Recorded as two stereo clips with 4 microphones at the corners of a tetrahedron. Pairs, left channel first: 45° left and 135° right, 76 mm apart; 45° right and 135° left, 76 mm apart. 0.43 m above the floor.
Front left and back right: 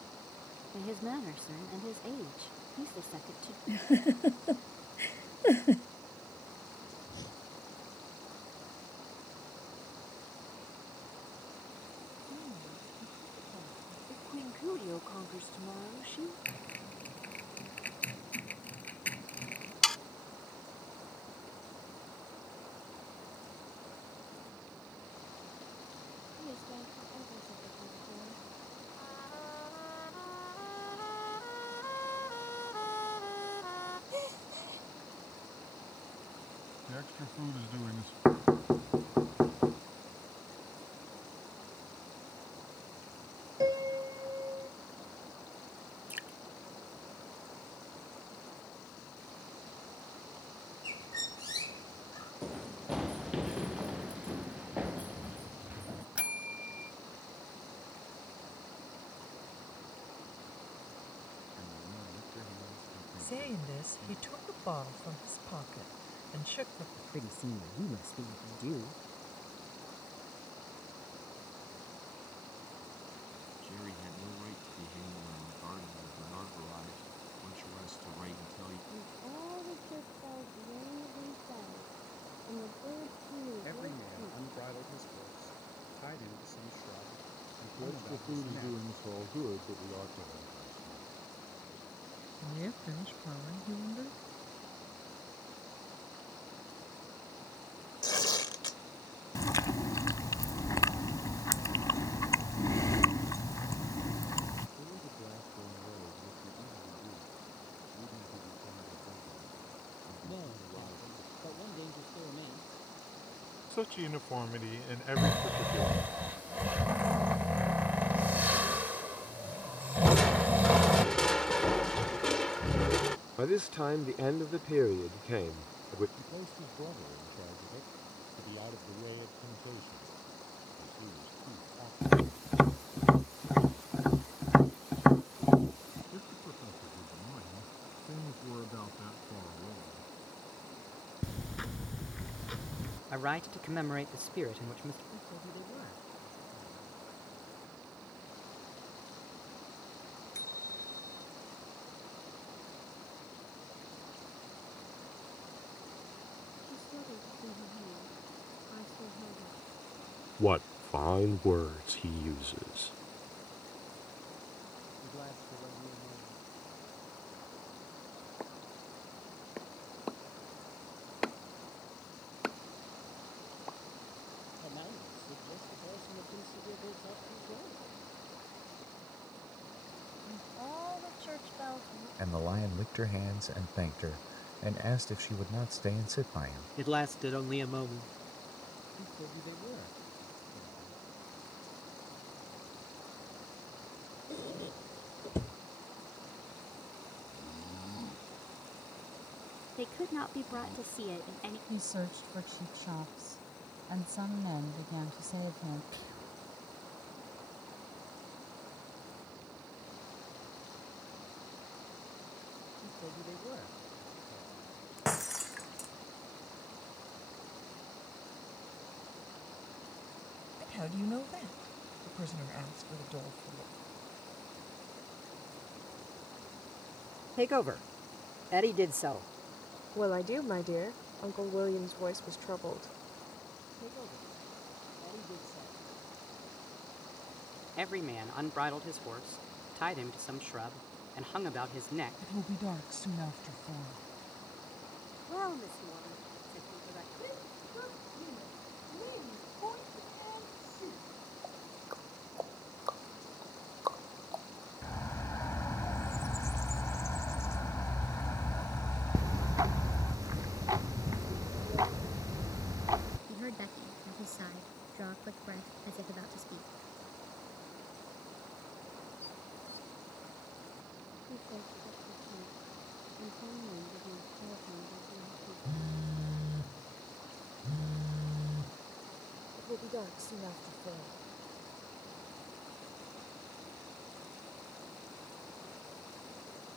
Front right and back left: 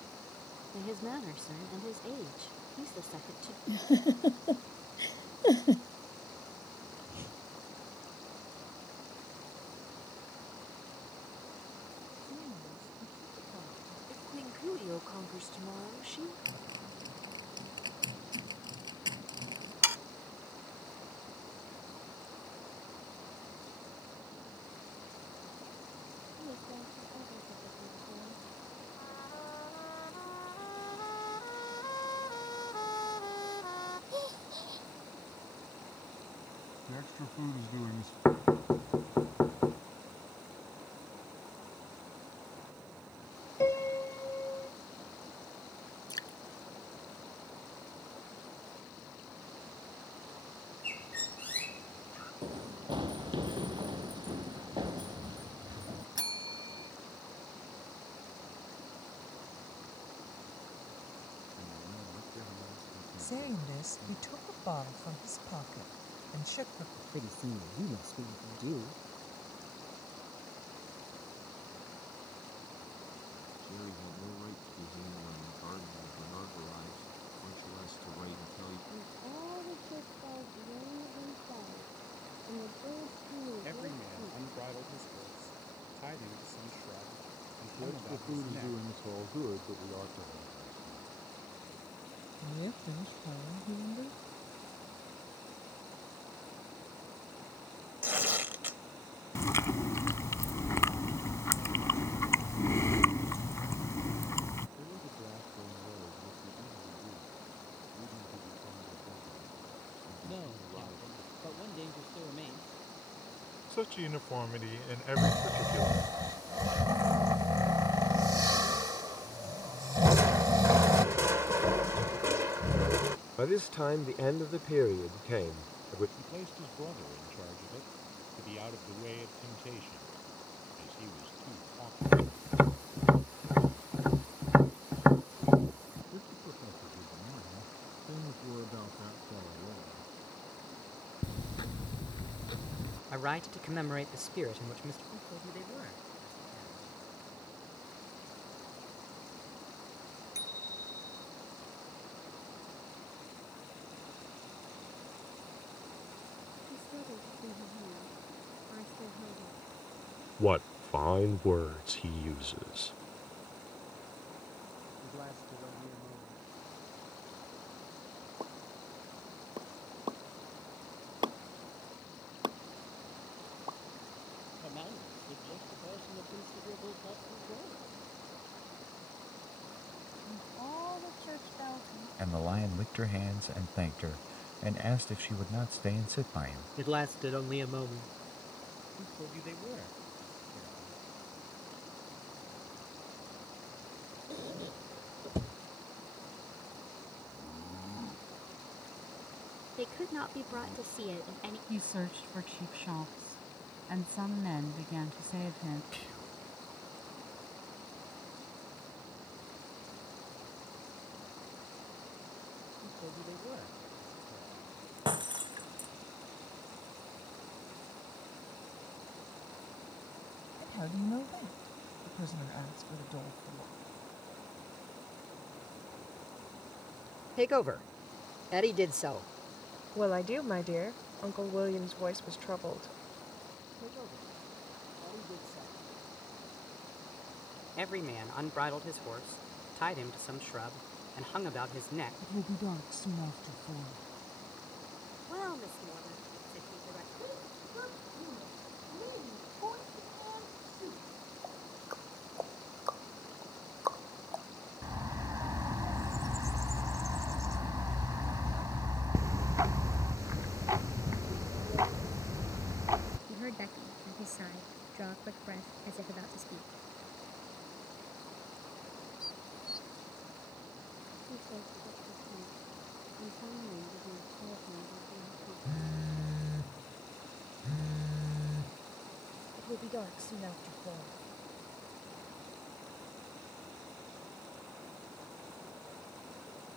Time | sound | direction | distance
0.7 | a woman speaking | 175° right | ?
3.7 | a giggle | 10° right | ?
7.1 | a whoosh | 75° left | ?
12.2 | a woman speaking | 165° right | ?
14.1 | a woman speaking | 60° left | ?
16.4 | typing on a keyboard | 115° left | ?
19.8 | sawing | 125° left | ?
26.4 | a woman speaking | 135° left | ?
29.0 | a trumpet | 15° right | ?
34.1 | a gasp | 170° left | ?
36.9 | a man speaking | 70° right | ?
38.2 | knocking | 65° right | ?
43.6 | a piano | 100° right | ?
46.1 | dripping | 70° right | ?
50.8 | a bird | 20° left | ?
52.4 | running footsteps | 135° left | ?
56.1 | a bell | 150° left | ?
61.6 | a man speaking | 165° left | ?
63.2 | a woman speaking | 15° right | ?
67.0 | a woman speaking | 100° left | ?
73.6 | a man speaking | 50° right | ?
78.9 | a woman speaking | 165° left | ?
83.6 | a man speaking | 80° left | ?
87.8 | a man speaking | 170° left | ?
92.4 | a woman speaking | 30° right | ?
98.0 | tearing paper | 75° left | ?
99.3 | chewing | 5° left | ?
104.8 | a man speaking | 60° left | ?
110.2 | a man speaking | 35° left | ?
113.7 | a man speaking | 5° left | ?
115.2 | snoring | 160° left | ?
120.0 | crushing | 125° left | ?
123.4 | a man speaking | 85° right | ?
126.2 | a man speaking | 145° right | ?
132.0 | tapping | 135° left | ?
136.1 | a man speaking | 110° left | ?
141.2 | ticking | 40° right | ?
143.1 | a man speaking | 160° right | ?
145.1 | a man speaking | 20° left | ?
150.3 | a bicycle bell | 95° left | ?
156.6 | a woman speaking | 75° left | ?
160.4 | a man speaking | 15° left | ?
165.0 | a man speaking | 85° left | ?
168.4 | a pop | 125° left | ?
174.6 | a man speaking | 30° left | ?
180.3 | a woman speaking | 55° right | ?
182.2 | a man speaking | 165° right | ?
186.8 | a man speaking | 115° left | ?
189.0 | a man speaking | 50° left | ?
194.3 | a squeak | 100° left | ?
197.3 | snoring | 20° left | ?
199.8 | a woman speaking | 85° left | ?
201.7 | a woman speaking | 155° right | ?
205.9 | whispering | 130° right | ?
212.8 | a man speaking | 105° left | ?
215.0 | breaking glass | 140° left | ?
220.6 | a woman speaking | 45° right | ?
227.4 | a woman speaking | 155° right | ?
229.9 | a woman speaking | 30° left | ?
233.8 | a woman speaking | 95° left | ?
237.8 | a man speaking | 80° right | ?
242.2 | a woman speaking | 35° right | ?
245.3 | a woman speaking | 45° left | ?
247.2 | a shout | 95° left | ?
251.4 | ticking | 175° right | ?
254.8 | a bird | 95° left | ?
259.1 | ticking | 175° right | ?
263.3 | a woman speaking | 175° right | ?
269.2 | dishes clattering | 15° right | ?
271.3 | a woman speaking | 155° right | ?
275.6 | a phone buzzing | 140° right | ?
279.6 | a woman speaking | 120° right | ?